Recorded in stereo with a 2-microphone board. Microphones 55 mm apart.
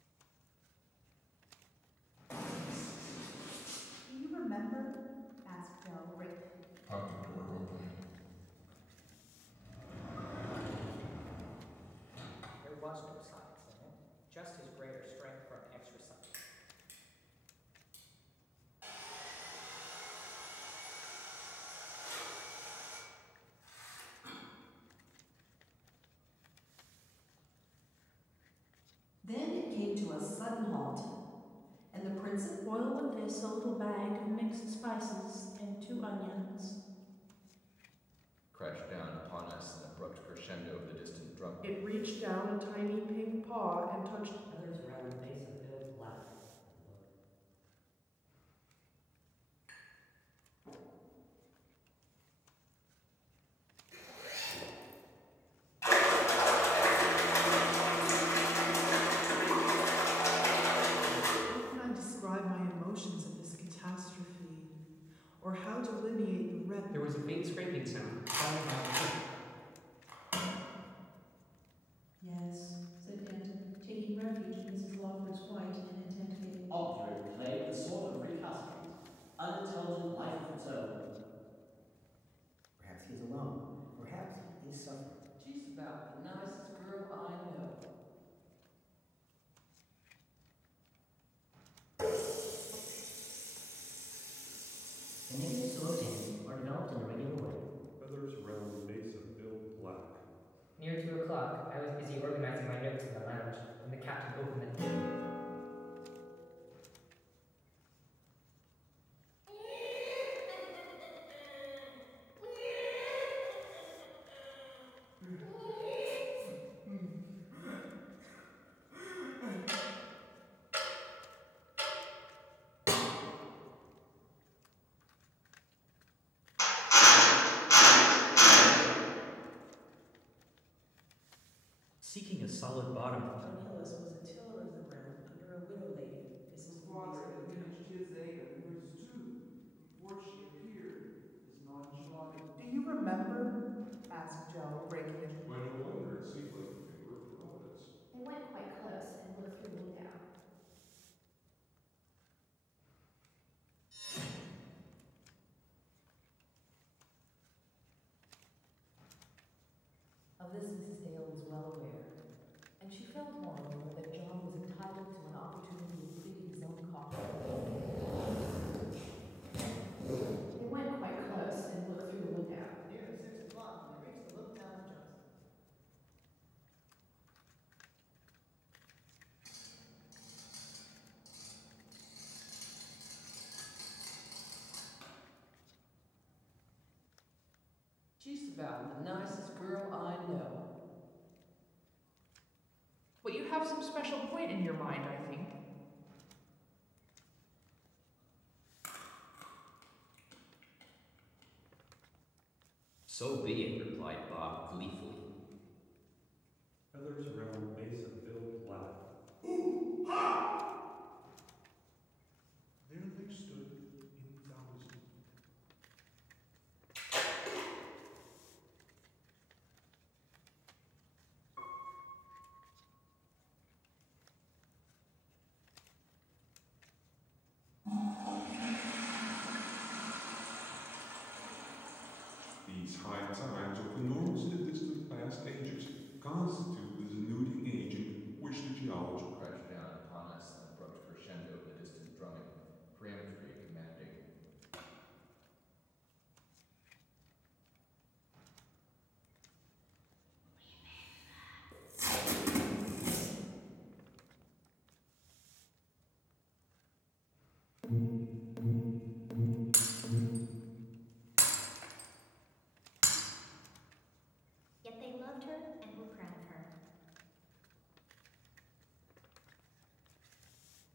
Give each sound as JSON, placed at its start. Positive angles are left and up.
{"t": 2.3, "sound": "running footsteps", "side_deg": 35, "distance_m": 1.3}
{"t": 4.1, "sound": "a woman speaking", "side_deg": 45, "distance_m": 1.8}
{"t": 6.4, "sound": "a sliding door", "side_deg": 45, "distance_m": 1.1}
{"t": 12.6, "sound": "a man speaking", "side_deg": 20, "distance_m": 1.0}
{"t": 16.2, "sound": "crushing", "side_deg": -45, "distance_m": 1.9}
{"t": 18.8, "sound": "sawing", "side_deg": -35, "distance_m": 1.2}
{"t": 22.0, "sound": "keys jangling", "side_deg": 60, "distance_m": 1.9}
{"t": 24.2, "sound": "a cough", "side_deg": -40, "distance_m": 1.6}
{"t": 29.2, "sound": "a woman speaking", "side_deg": 45, "distance_m": 1.8}
{"t": 32.6, "sound": "a woman speaking", "side_deg": 15, "distance_m": 1.0}
{"t": 38.5, "sound": "a man speaking", "side_deg": 30, "distance_m": 1.0}
{"t": 41.6, "sound": "a woman speaking", "side_deg": -30, "distance_m": 0.9}
{"t": 44.5, "sound": "a man speaking", "side_deg": 30, "distance_m": 2.0}
{"t": 49.7, "sound": "tapping", "side_deg": 40, "distance_m": 2.5}
{"t": 53.9, "sound": "a zipper", "side_deg": -75, "distance_m": 1.4}
{"t": 55.8, "sound": "a splash", "side_deg": 65, "distance_m": 1.3}
{"t": 61.5, "sound": "a woman speaking", "side_deg": -15, "distance_m": 0.9}
{"t": 66.9, "sound": "a man speaking", "side_deg": 5, "distance_m": 1.6}
{"t": 68.3, "sound": "a rattle", "side_deg": -40, "distance_m": 1.3}
{"t": 72.2, "sound": "a woman speaking", "side_deg": 55, "distance_m": 2.5}
{"t": 76.7, "sound": "a man speaking", "side_deg": -55, "distance_m": 2.0}
{"t": 82.8, "sound": "a man speaking", "side_deg": -45, "distance_m": 1.4}
{"t": 85.4, "sound": "a woman speaking", "side_deg": -20, "distance_m": 2.0}
{"t": 92.0, "sound": "a running tap", "side_deg": -65, "distance_m": 1.4}
{"t": 95.3, "sound": "a man speaking", "side_deg": -20, "distance_m": 1.8}
{"t": 98.0, "sound": "a man speaking", "side_deg": -35, "distance_m": 1.1}
{"t": 100.8, "sound": "a man speaking", "side_deg": 30, "distance_m": 1.3}
{"t": 104.8, "sound": "a guitar", "side_deg": 35, "distance_m": 1.8}
{"t": 109.5, "sound": "laughter", "side_deg": 15, "distance_m": 1.7}
{"t": 115.2, "sound": "crying", "side_deg": -60, "distance_m": 1.6}
{"t": 119.7, "sound": "ticking", "side_deg": -40, "distance_m": 1.6}
{"t": 122.9, "sound": "a snare drum", "side_deg": -65, "distance_m": 1.2}
{"t": 126.6, "sound": "a drill", "side_deg": 80, "distance_m": 1.2}
{"t": 132.0, "sound": "a man speaking", "side_deg": 15, "distance_m": 0.9}
{"t": 133.4, "sound": "a woman speaking", "side_deg": 5, "distance_m": 2.5}
{"t": 136.7, "sound": "a woman speaking", "side_deg": -25, "distance_m": 3.0}
{"t": 142.6, "sound": "a woman speaking", "side_deg": -35, "distance_m": 1.2}
{"t": 145.4, "sound": "a man speaking", "side_deg": 55, "distance_m": 2.5}
{"t": 148.1, "sound": "a woman speaking", "side_deg": -60, "distance_m": 2.0}
{"t": 153.9, "sound": "a thud", "side_deg": 15, "distance_m": 1.6}
{"t": 160.4, "sound": "a woman speaking", "side_deg": 30, "distance_m": 1.5}
{"t": 167.1, "sound": "a zipper", "side_deg": 0, "distance_m": 1.6}
{"t": 170.6, "sound": "a woman speaking", "side_deg": -50, "distance_m": 2.5}
{"t": 172.8, "sound": "a man speaking", "side_deg": -25, "distance_m": 1.4}
{"t": 179.4, "sound": "a clink", "side_deg": 70, "distance_m": 1.4}
{"t": 185.0, "sound": "a pop", "side_deg": 5, "distance_m": 2.0}
{"t": 188.2, "sound": "a woman speaking", "side_deg": -10, "distance_m": 1.1}
{"t": 193.2, "sound": "a woman speaking", "side_deg": -5, "distance_m": 0.8}
{"t": 198.8, "sound": "chewing", "side_deg": 60, "distance_m": 0.9}
{"t": 203.1, "sound": "a man speaking", "side_deg": 15, "distance_m": 0.9}
{"t": 206.9, "sound": "a man speaking", "side_deg": -20, "distance_m": 1.8}
{"t": 209.4, "sound": "a shout", "side_deg": -5, "distance_m": 0.9}
{"t": 212.8, "sound": "a man speaking", "side_deg": 20, "distance_m": 1.3}
{"t": 216.9, "sound": "tape being pulled", "side_deg": 15, "distance_m": 2.5}
{"t": 221.6, "sound": "a piano", "side_deg": 50, "distance_m": 1.4}
{"t": 227.8, "sound": "a toilet flushing", "side_deg": -50, "distance_m": 0.9}
{"t": 232.7, "sound": "a man speaking", "side_deg": 35, "distance_m": 1.5}
{"t": 239.3, "sound": "a man speaking", "side_deg": 45, "distance_m": 1.2}
{"t": 244.7, "sound": "a pop", "side_deg": -45, "distance_m": 1.0}
{"t": 250.2, "sound": "whispering", "side_deg": -15, "distance_m": 2.5}
{"t": 251.7, "sound": "tape being pulled", "side_deg": -65, "distance_m": 1.0}
{"t": 257.8, "sound": "an alarm", "side_deg": 0, "distance_m": 0.6}
{"t": 259.7, "sound": "breaking glass", "side_deg": -60, "distance_m": 0.6}
{"t": 264.8, "sound": "a woman speaking", "side_deg": 10, "distance_m": 0.8}